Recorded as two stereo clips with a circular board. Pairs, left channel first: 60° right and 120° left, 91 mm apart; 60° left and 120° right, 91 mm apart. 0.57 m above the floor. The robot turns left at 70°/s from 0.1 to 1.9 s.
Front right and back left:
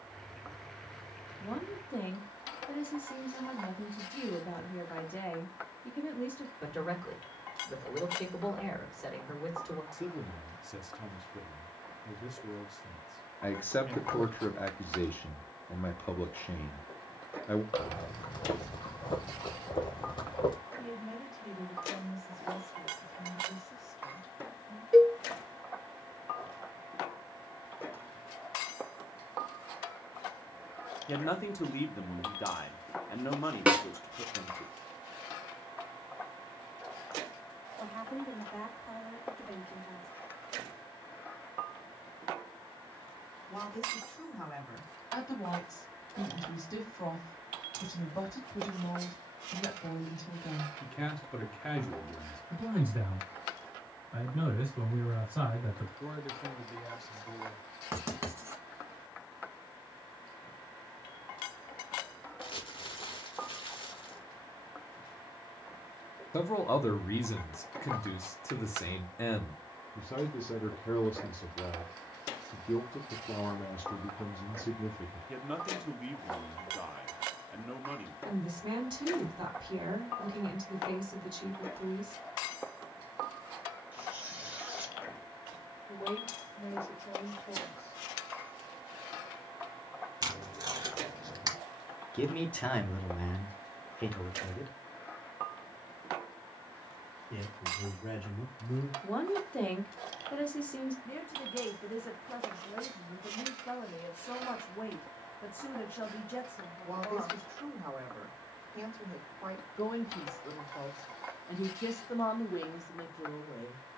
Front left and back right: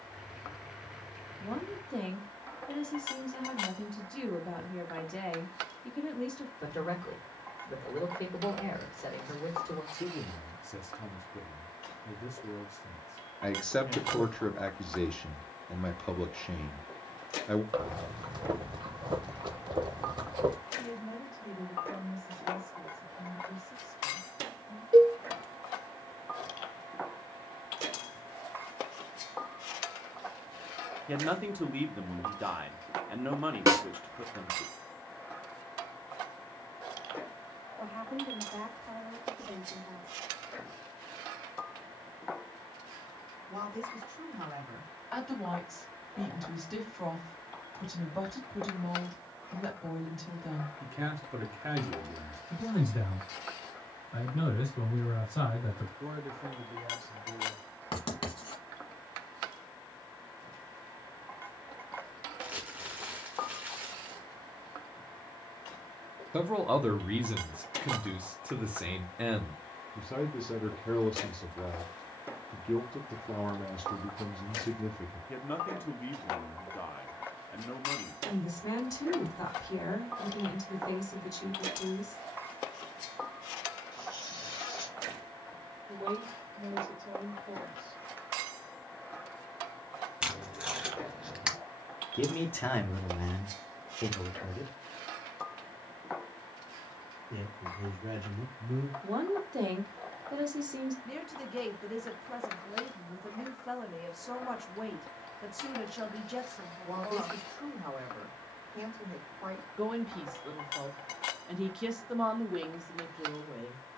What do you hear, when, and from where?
1.4 s a woman speaking: 20° left, 1.1 m; by 6.5 s 15° right, 1.1 m
6.6 s a man speaking: 25° left, 1.8 m
9.9 s a man speaking: 35° left, 0.7 m
13.4 s a man speaking: 10° right, 0.7 m
17.7 s breathing: 90° right, 0.6 m
20.8 s a woman speaking: 35° left, 1.5 m
24.9 s a cowbell: 155° right, 0.6 m
31.1 s a man speaking: 70° right, 0.7 m
33.7 s a snare drum: 165° right, 0.8 m
37.8 s a woman speaking: 140° right, 1.2 m
43.5 s a woman speaking: 145° right, 2.0 m
45.1 s a woman speaking: 25° right, 1.4 m
50.8 s a man speaking: 135° right, 1.1 m
52.5 s a man speaking: 55° left, 2 m
56.0 s a man speaking: 150° right, 0.9 m
57.9 s writing: 60° left, 1.3 m
62.4 s crumpling: 55° right, 1.0 m
66.3 s a man speaking: 60° right, 0.7 m
70.0 s a man speaking: 10° right, 0.7 m
75.3 s a man speaking: 50° left, 0.6 m
78.2 s a woman speaking: 100° left, 2.5 m
83.9 s tearing paper: 45° left, 2 m
85.9 s a woman speaking: 120° right, 1.7 m
90.2 s tape being pulled: 160° left, 0.8 m
92.1 s a man speaking: 10° left, 0.8 m
97.3 s a man speaking: 145° right, 1.6 m
99.0 s a woman speaking: 130° right, 1.0 m
101.0 s a woman speaking: 35° right, 1.0 m
106.8 s a woman speaking: straight behind, 1.6 m
109.8 s a woman speaking: 45° right, 0.9 m